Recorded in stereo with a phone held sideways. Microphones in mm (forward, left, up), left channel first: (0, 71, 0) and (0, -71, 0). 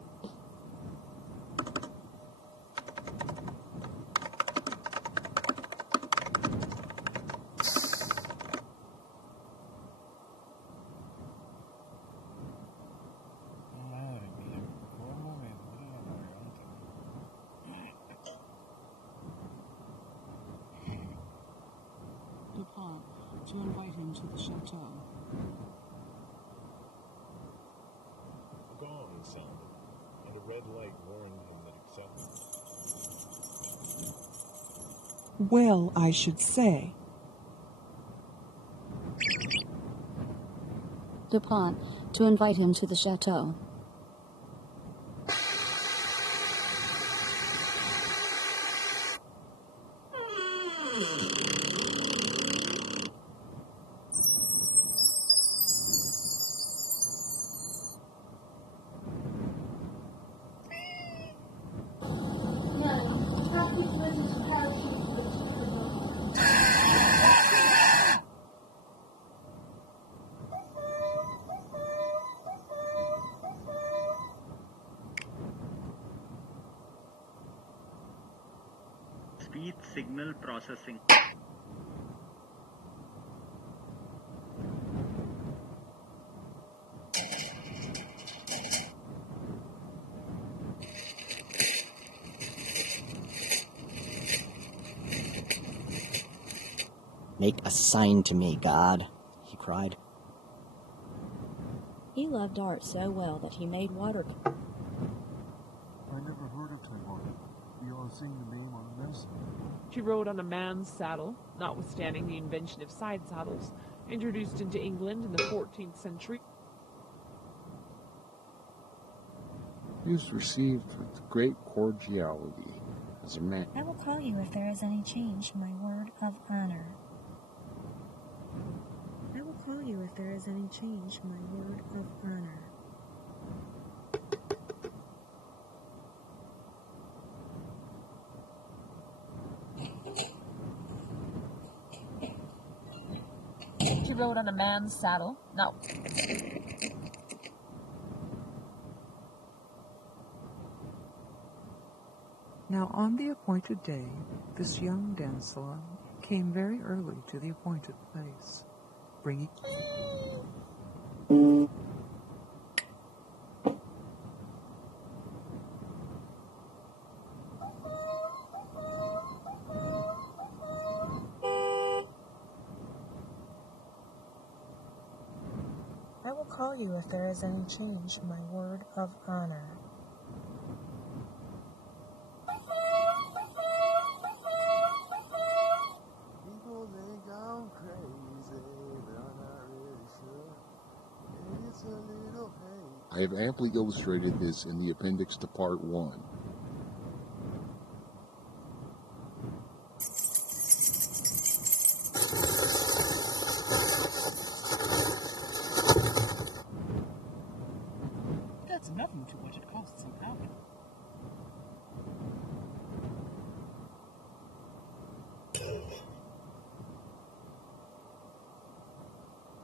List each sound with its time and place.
0.2 s a snare drum: 45° left (ahead or behind)
1.6 s typing on a keyboard: 35° right (ahead or behind)
7.6 s a hiss: 20° left (ahead or behind)
13.7 s a cough: 75° left (ahead or behind)
18.3 s a cowbell: 55° left (ahead or behind)
20.7 s a whoosh: 85° right
22.6 s a woman speaking: 50° right (ahead or behind)
28.7 s a man speaking: 60° right (ahead or behind)
32.2 s keys jangling: 60° right (ahead or behind)
35.4 s a woman speaking: 50° right (ahead or behind)
39.2 s a ringtone: 70° right (ahead or behind)
41.3 s a woman speaking: 35° right (ahead or behind)
45.3 s a hiss: 25° left (ahead or behind)
50.1 s a squeak: 45° right (ahead or behind)
54.1 s a chime: 40° left (ahead or behind)
60.6 s a cat meowing: 80° left
62.0 s a child speaking: 35° left (ahead or behind)
66.3 s a scream: 85° right
70.5 s a violin: 50° right (ahead or behind)
75.2 s a finger snap: 80° left
79.4 s a man speaking: centre (ahead or behind)
81.1 s a gunshot: 85° right
87.1 s a cupboard door: 80° right
90.8 s tearing paper: 65° right (ahead or behind)
97.4 s a man speaking: 40° right (ahead or behind)
102.2 s a woman speaking: 40° left (ahead or behind)
104.5 s knocking: centre (ahead or behind)
106.1 s a man speaking: 30° left (ahead or behind)
109.9 s a woman speaking: centre (ahead or behind)
115.4 s a cowbell: 5° right (ahead or behind)
120.0 s a man speaking: 25° right (ahead or behind)
123.8 s a woman speaking: 70° right (ahead or behind)
129.3 s a woman speaking: 85° right
134.0 s tapping: 10° left (ahead or behind)
139.8 s a dog barking: 80° left
144.1 s a woman speaking: 30° left (ahead or behind)
145.8 s a rattle: 80° left
152.7 s a woman speaking: 20° left (ahead or behind)
159.6 s a cat meowing: 30° right (ahead or behind)
161.3 s a piano: 60° right (ahead or behind)
162.8 s tapping: 50° right (ahead or behind)
167.6 s a violin: 40° left (ahead or behind)
171.4 s a car horn: 35° right (ahead or behind)
176.2 s a woman speaking: 25° left (ahead or behind)
182.5 s a violin: 35° right (ahead or behind)
186.4 s singing: 25° right (ahead or behind)
193.1 s a man speaking: 30° left (ahead or behind)
200.0 s keys jangling: 80° right
202.2 s crumpling: 30° left (ahead or behind)
208.6 s a woman speaking: 75° left (ahead or behind)
215.5 s a clunk: 85° left